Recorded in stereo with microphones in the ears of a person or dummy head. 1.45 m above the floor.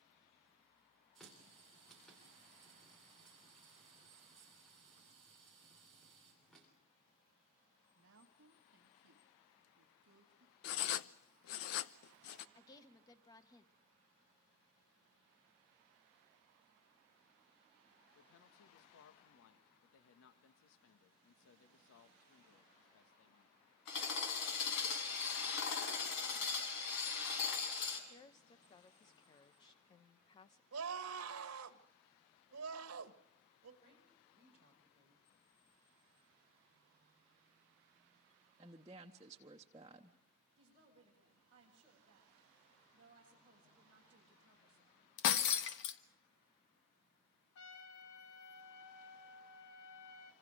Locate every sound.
1.1 s a running tap: 5° left (ahead or behind), 3.5 m
8.0 s a woman speaking: 65° right (ahead or behind), 1.8 m
10.6 s writing: 60° left (ahead or behind), 0.6 m
12.6 s a woman speaking: 20° left (ahead or behind), 1.4 m
18.1 s a woman speaking: 75° left (ahead or behind), 1.2 m
23.9 s hammering: 70° left (ahead or behind), 4 m
28.1 s a woman speaking: 25° left (ahead or behind), 0.8 m
30.7 s a scream: 90° right, 1.7 m
33.8 s a woman speaking: 30° left (ahead or behind), 7.5 m
38.6 s a woman speaking: 25° right (ahead or behind), 1.0 m
40.6 s a woman speaking: 30° right (ahead or behind), 6 m
45.2 s breaking glass: 60° left (ahead or behind), 1.0 m
47.5 s a trumpet: 70° left (ahead or behind), 2.5 m